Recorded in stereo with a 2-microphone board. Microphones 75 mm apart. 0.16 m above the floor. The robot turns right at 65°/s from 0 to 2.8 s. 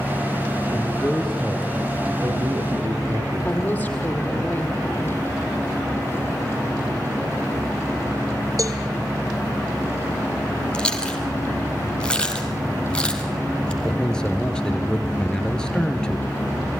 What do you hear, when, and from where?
0.7 s a man speaking: 35° left (ahead or behind), 4 m; by 4.4 s 65° right (ahead or behind), 4 m
3.4 s a woman speaking: 20° left (ahead or behind), 6 m
8.6 s a cowbell: 50° right (ahead or behind), 1.4 m
10.7 s chewing: 15° left (ahead or behind), 3.5 m
13.8 s a man speaking: 10° left (ahead or behind), 3 m